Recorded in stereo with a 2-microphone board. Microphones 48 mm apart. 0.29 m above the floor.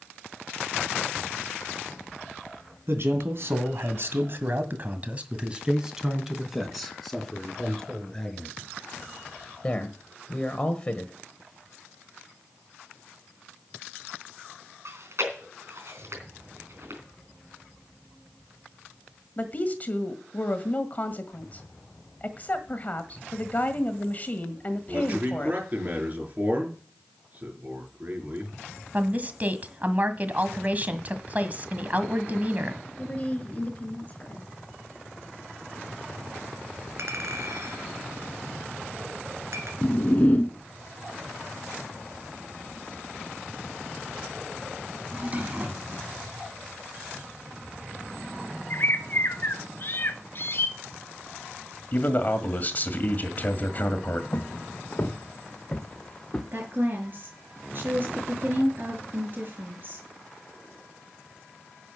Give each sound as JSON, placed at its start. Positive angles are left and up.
{"t": 2.9, "sound": "a man speaking", "side_deg": -55, "distance_m": 2.5}
{"t": 9.6, "sound": "a man speaking", "side_deg": 20, "distance_m": 1.5}
{"t": 14.8, "sound": "chewing", "side_deg": -65, "distance_m": 3.0}
{"t": 19.4, "sound": "a woman speaking", "side_deg": 35, "distance_m": 1.6}
{"t": 24.9, "sound": "a man speaking", "side_deg": -35, "distance_m": 5.5}
{"t": 28.9, "sound": "a woman speaking", "side_deg": -35, "distance_m": 1.5}
{"t": 33.0, "sound": "a woman speaking", "side_deg": 30, "distance_m": 4.0}
{"t": 37.0, "sound": "a clink", "side_deg": -70, "distance_m": 2.0}
{"t": 39.8, "sound": "a whoosh", "side_deg": 30, "distance_m": 1.3}
{"t": 45.1, "sound": "a drawer", "side_deg": -30, "distance_m": 6.5}
{"t": 48.7, "sound": "a bird", "side_deg": 50, "distance_m": 1.0}
{"t": 51.9, "sound": "a man speaking", "side_deg": 40, "distance_m": 1.7}
{"t": 54.3, "sound": "footsteps", "side_deg": 55, "distance_m": 1.5}
{"t": 56.5, "sound": "a woman speaking", "side_deg": -45, "distance_m": 6.0}